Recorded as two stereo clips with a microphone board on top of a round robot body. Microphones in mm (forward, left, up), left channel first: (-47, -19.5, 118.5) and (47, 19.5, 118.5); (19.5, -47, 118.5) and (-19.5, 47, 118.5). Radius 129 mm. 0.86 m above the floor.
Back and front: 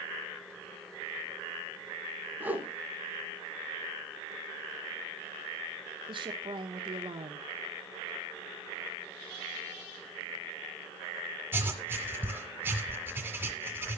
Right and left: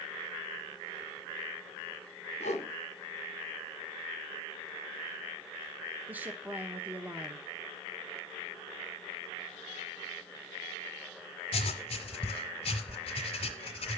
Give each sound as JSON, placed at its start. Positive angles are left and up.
{"t": 2.4, "sound": "a whoosh", "azimuth_deg": -55, "distance_m": 0.8}
{"t": 6.1, "sound": "a woman speaking", "azimuth_deg": 45, "distance_m": 1.1}
{"t": 11.5, "sound": "writing", "azimuth_deg": -40, "distance_m": 0.7}